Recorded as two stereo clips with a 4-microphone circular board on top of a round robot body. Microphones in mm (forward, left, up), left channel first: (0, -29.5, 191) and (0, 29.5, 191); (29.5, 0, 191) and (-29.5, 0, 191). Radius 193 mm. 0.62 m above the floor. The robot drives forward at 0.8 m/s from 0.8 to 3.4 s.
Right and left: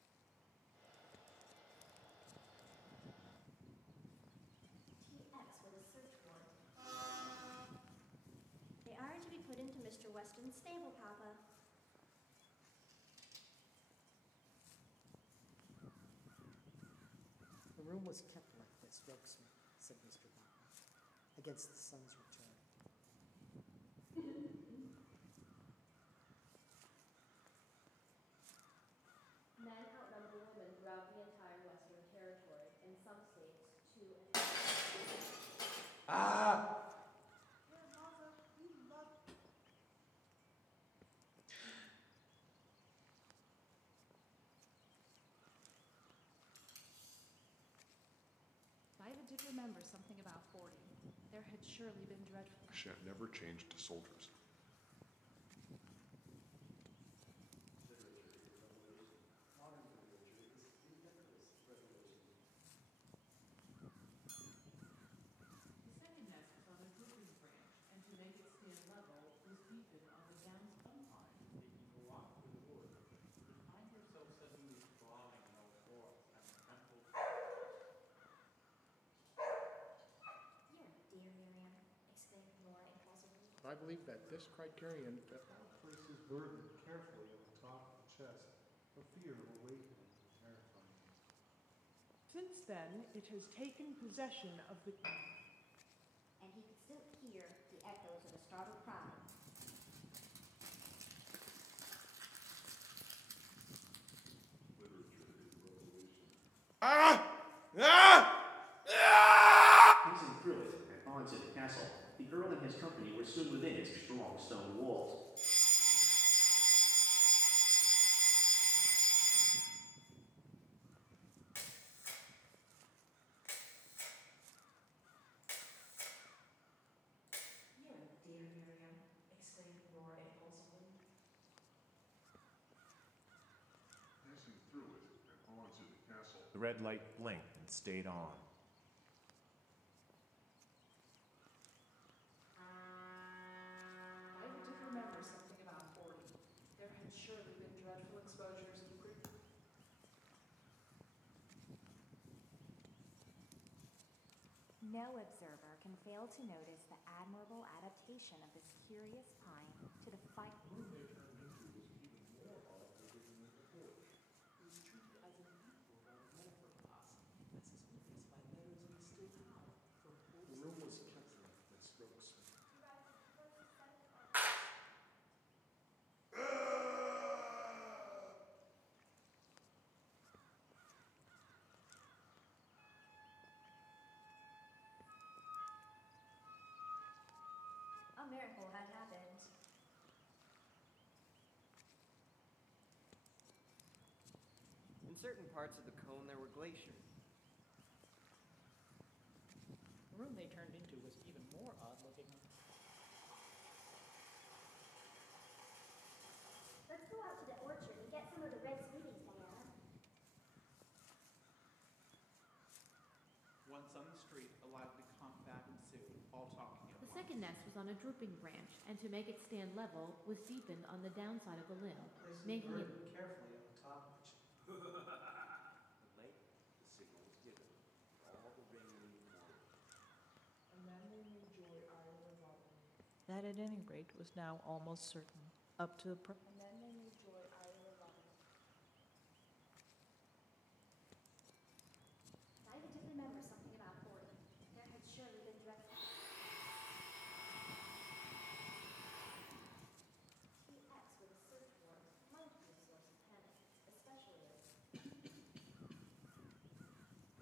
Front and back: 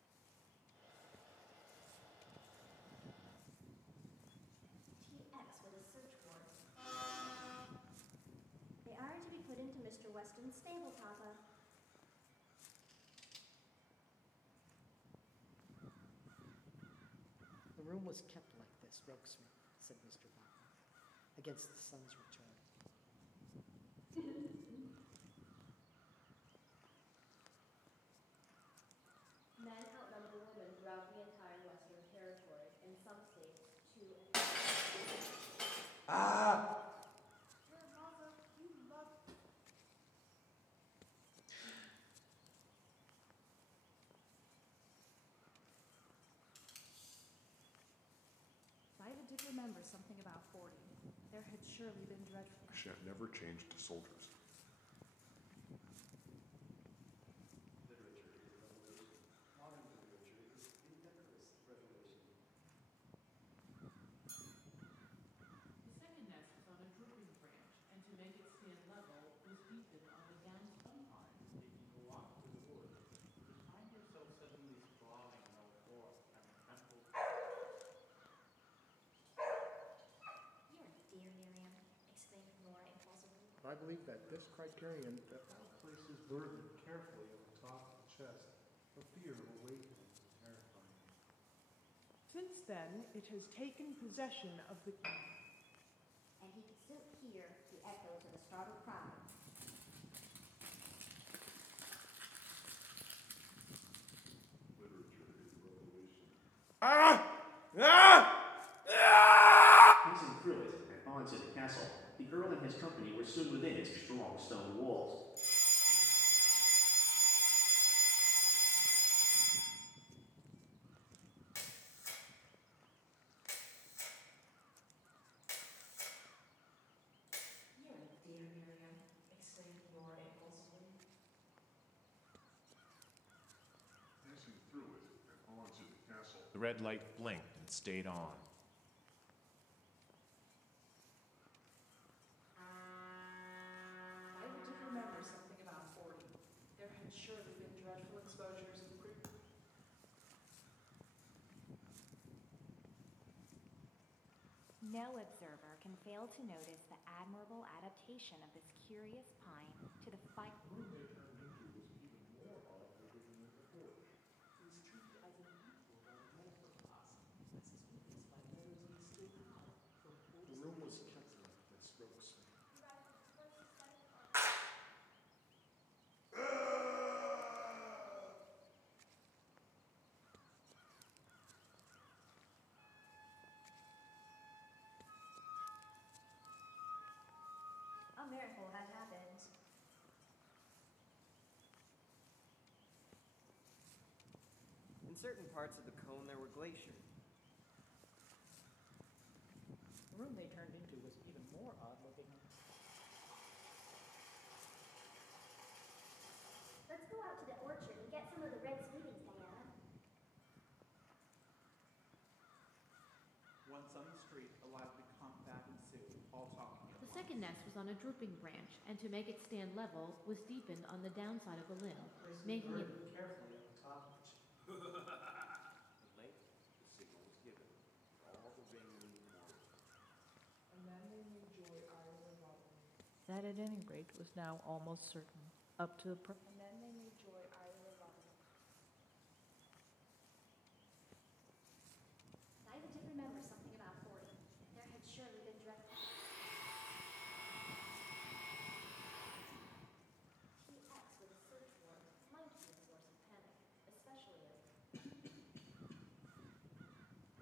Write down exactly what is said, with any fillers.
T X with a search warrant. They are to be put into Mister Weston's stable, Papa. The room was kept like this, Rokesmith, said Mister Butler, against the son's return. Men outnumber women throughout the entire Western Territory, in some states, two and three. Ah! You love. Vida did remember something about forty. There had surely been dreadful. I shan't never change to soldiers. I believe that this criterion places burden carefully on the top of the chest, for fear of awakening and terrifying. Since then, it has taken possession of the... And he could still hear the echoes of a startled cry. Literature is revelation. Ah! Ah! Ah! Passing through it and on to the castle, the Earl and his company were soon within its strong stone walls. You're a dear, Miriam, exclaimed Nora impulsively. Passing through it and on to the castle. The red light blinked and stayed on. Something about forty. There had surely been dreadful exposures in Greek. No observer can fail to notice the admirable adaptation of this curious pine to the fight. The room they turned into was even more horrible than the forge. It was treated as an equal or more class, as is witnessed by those who stood out. The room was kept like this, Rokesmith. A miracle had happened. In certain parts of the cone there were glaciers. The room they turned into was even more odd-looking. Let's go out to the orchard and get some of the red sweeties, Diana. Once on the street, a lively combat ensued, all talking at once. The second nest was on a drooping branch, and to make it stand level, was deepened on the downside of the limb, making it carefully on the top of it. At length, the signal was given. All the ring moved forward. And then they enjoy Ireland loving. That at any rate was now almost certain. Up to the pr- and then they enjoy Ireland loving. I did remember something about forty. There had surely been dreadful. T X with a search warrant might be a source of panic, especially as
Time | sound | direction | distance
5.0 | a woman speaking | 105° right | 4.5 m
6.8 | a blender | 75° left | 1.1 m
8.8 | a woman speaking | 175° right | 1.6 m
12.7 | scissors | 80° left | 1.5 m
17.8 | a man speaking | 65° right | 0.8 m
24.1 | laughter | 75° right | 1.8 m
29.6 | a woman speaking | 55° right | 1.5 m
34.3 | breaking glass | 80° right | 1.4 m
36.1 | a scream | 30° right | 1.5 m
37.7 | a woman speaking | 125° left | 2.0 m
39.3 | a drawer | straight behind | 0.6 m
41.5 | a gasp | 20° right | 0.9 m
46.5 | tape being pulled | 85° left | 2.5 m
49.0 | a woman speaking | 20° left | 0.9 m
52.7 | a man speaking | 15° left | 0.9 m
57.9 | a man speaking | 85° right | 5.5 m
64.3 | a chime | 170° left | 2.5 m
65.8 | a woman speaking | 55° right | 4 m
70.8 | a man speaking | 45° right | 3 m
77.1 | a dog barking | 80° right | 1.4 m
80.7 | a woman speaking | 100° right | 2 m
83.6 | a man speaking | 175° right | 0.9 m
85.5 | a man speaking | 110° left | 1.6 m
92.3 | a woman speaking | 45° left | 0.7 m
95.0 | a piano | 75° right | 0.9 m
96.4 | a woman speaking | 25° right | 1.3 m
99.3 | crumpling | 125° left | 0.6 m
104.8 | a man speaking | 40° right | 3 m
106.8 | a scream | straight ahead | 0.7 m
110.0 | a man speaking | 30° left | 2 m
115.4 | a fire alarm | 20° right | 4 m
121.5 | a camera shutter | 40° right | 1.7 m
127.8 | a woman speaking | 30° right | 4 m
134.2 | a man speaking | 80° right | 4.5 m
136.5 | a man speaking | 90° left | 0.7 m
142.6 | a trumpet | 65° right | 2.5 m
144.3 | a woman speaking | 110° right | 3.5 m
149.2 | a thud | 130° right | 0.6 m
154.8 | a woman speaking | 65° right | 0.8 m
160.6 | a man speaking | 20° right | 4.5 m
164.6 | a woman speaking | straight ahead | 2.5 m
170.5 | a man speaking | 50° left | 1.8 m
172.7 | a woman speaking | 35° left | 4 m
174.3 | a clap | 145° left | 1.0 m
176.3 | a shout | 5° left | 3 m
182.8 | a flute | 145° left | 0.7 m
188.2 | a woman speaking | 40° right | 1.9 m
195.1 | a man speaking | 40° left | 0.8 m
200.1 | a man speaking | 5° left | 1.1 m
202.5 | boiling | 35° left | 2.5 m
206.9 | a woman speaking | 105° right | 4 m
213.7 | a woman speaking | 175° left | 1.4 m
217.0 | a woman speaking | 50° left | 0.9 m
221.9 | a man speaking | 5° right | 4.5 m
224.4 | laughter | 90° left | 2.5 m
226.0 | a man speaking | 55° left | 1.5 m
230.7 | a woman speaking | 115° right | 1.9 m
233.3 | a woman speaking | 165° right | 0.5 m
236.4 | a woman speaking | 115° right | 1.3 m
242.7 | a woman speaking | 100° right | 4 m
245.8 | a blender | 50° right | 5.5 m
250.6 | a woman speaking | 70° right | 3 m
254.9 | a cough | 20° left | 1.2 m